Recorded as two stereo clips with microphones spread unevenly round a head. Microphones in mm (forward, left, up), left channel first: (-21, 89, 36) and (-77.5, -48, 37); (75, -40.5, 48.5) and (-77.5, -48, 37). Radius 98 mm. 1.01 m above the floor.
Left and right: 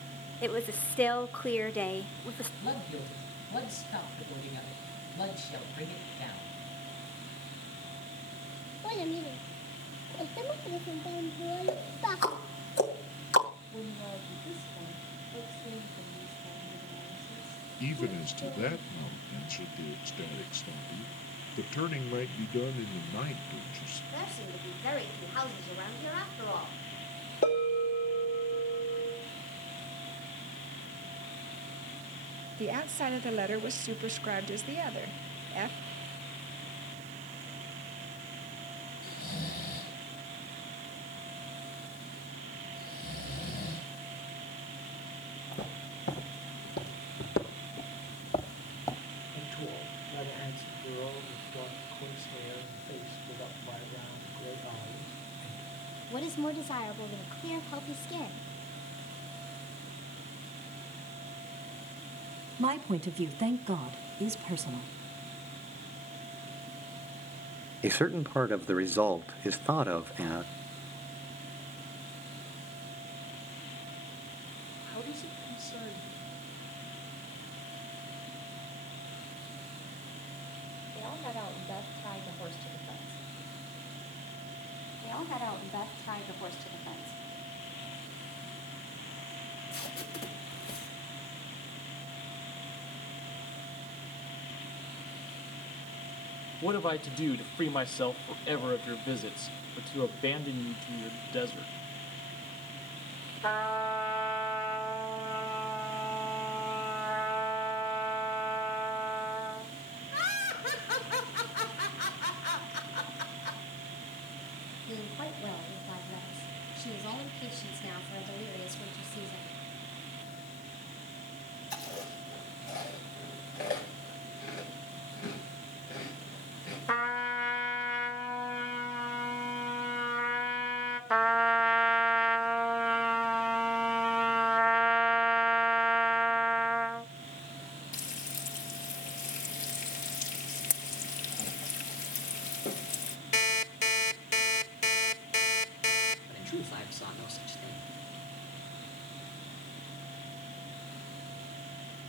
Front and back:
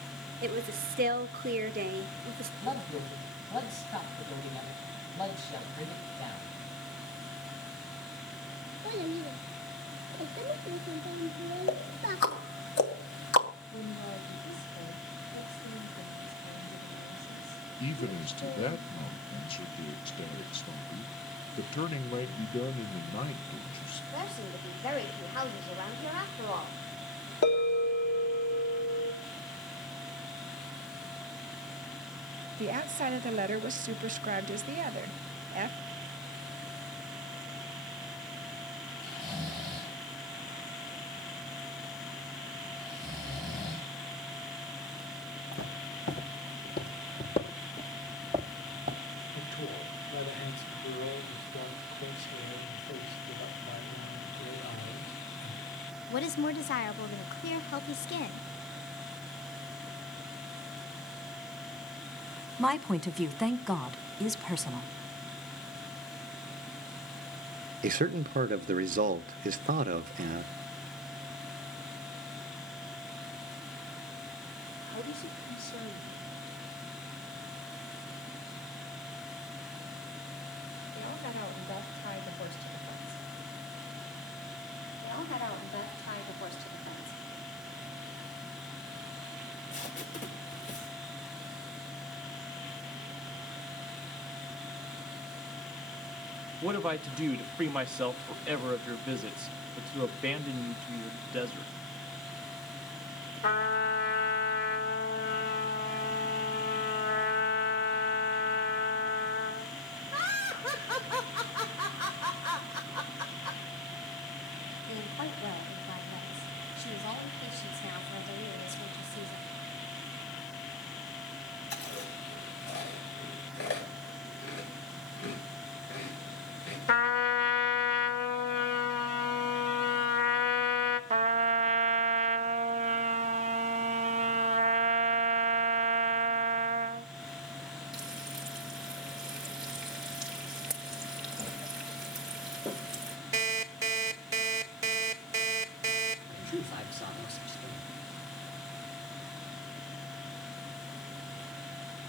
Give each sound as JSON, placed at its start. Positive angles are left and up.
{"t": 0.4, "sound": "a woman speaking", "azimuth_deg": 150, "distance_m": 0.9}
{"t": 2.6, "sound": "a man speaking", "azimuth_deg": 70, "distance_m": 7.5}
{"t": 8.8, "sound": "a child speaking", "azimuth_deg": 130, "distance_m": 0.8}
{"t": 11.7, "sound": "ticking", "azimuth_deg": 35, "distance_m": 2.5}
{"t": 13.7, "sound": "a woman speaking", "azimuth_deg": 0, "distance_m": 1.9}
{"t": 17.8, "sound": "a man speaking", "azimuth_deg": 60, "distance_m": 0.8}
{"t": 24.1, "sound": "a woman speaking", "azimuth_deg": 55, "distance_m": 5.0}
{"t": 27.4, "sound": "a bell", "azimuth_deg": 25, "distance_m": 3.5}
{"t": 32.6, "sound": "a woman speaking", "azimuth_deg": -145, "distance_m": 0.7}
{"t": 39.0, "sound": "snoring", "azimuth_deg": 75, "distance_m": 7.0}
{"t": 45.5, "sound": "footsteps", "azimuth_deg": 25, "distance_m": 3.5}
{"t": 49.3, "sound": "a man speaking", "azimuth_deg": 20, "distance_m": 4.0}
{"t": 56.1, "sound": "a woman speaking", "azimuth_deg": 5, "distance_m": 0.6}
{"t": 62.6, "sound": "a woman speaking", "azimuth_deg": -90, "distance_m": 0.8}
{"t": 67.8, "sound": "a man speaking", "azimuth_deg": 170, "distance_m": 0.7}
{"t": 74.8, "sound": "a man speaking", "azimuth_deg": 35, "distance_m": 2.5}
{"t": 80.9, "sound": "a woman speaking", "azimuth_deg": 5, "distance_m": 5.0}
{"t": 85.0, "sound": "a woman speaking", "azimuth_deg": 20, "distance_m": 7.0}
{"t": 89.7, "sound": "tape being pulled", "azimuth_deg": 50, "distance_m": 4.5}
{"t": 96.6, "sound": "a man speaking", "azimuth_deg": 105, "distance_m": 0.9}
{"t": 103.4, "sound": "a trumpet", "azimuth_deg": 0, "distance_m": 3.0}
{"t": 110.1, "sound": "laughter", "azimuth_deg": 70, "distance_m": 5.0}
{"t": 114.9, "sound": "a woman speaking", "azimuth_deg": 30, "distance_m": 7.5}
{"t": 121.7, "sound": "chewing", "azimuth_deg": 25, "distance_m": 5.0}
{"t": 126.9, "sound": "a trumpet", "azimuth_deg": -10, "distance_m": 2.0}
{"t": 131.1, "sound": "a trumpet", "azimuth_deg": 165, "distance_m": 0.6}
{"t": 137.9, "sound": "frying", "azimuth_deg": 95, "distance_m": 1.1}
{"t": 143.3, "sound": "an alarm clock", "azimuth_deg": 105, "distance_m": 1.4}
{"t": 146.3, "sound": "a man speaking", "azimuth_deg": 65, "distance_m": 3.5}